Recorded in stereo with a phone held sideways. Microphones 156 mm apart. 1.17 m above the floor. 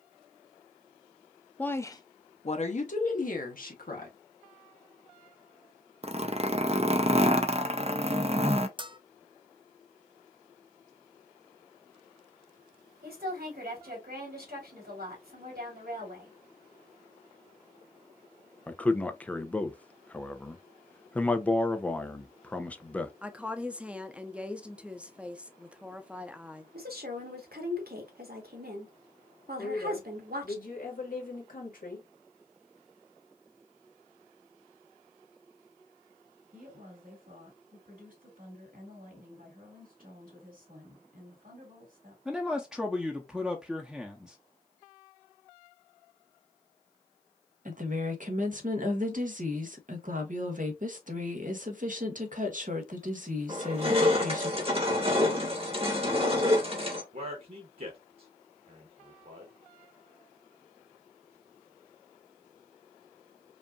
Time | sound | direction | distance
1.6 | a woman speaking | 10° left (ahead or behind) | 0.6 m
6.0 | a zipper | 40° right (ahead or behind) | 0.5 m
8.8 | a bell | 30° right (ahead or behind) | 0.5 m
13.0 | a woman speaking | 90° right | 2.5 m
18.7 | a man speaking | 10° left (ahead or behind) | 0.6 m
23.2 | a woman speaking | 5° right (ahead or behind) | 0.6 m
26.7 | a woman speaking | 80° right | 1.4 m
29.6 | a woman speaking | 65° left (ahead or behind) | 1.8 m
36.5 | a woman speaking | 70° right (ahead or behind) | 2.5 m
42.2 | a man speaking | 5° right (ahead or behind) | 0.7 m
47.6 | a woman speaking | 60° right (ahead or behind) | 1.1 m
53.5 | crushing | 40° right (ahead or behind) | 1.6 m
57.1 | a man speaking | 65° right (ahead or behind) | 1.0 m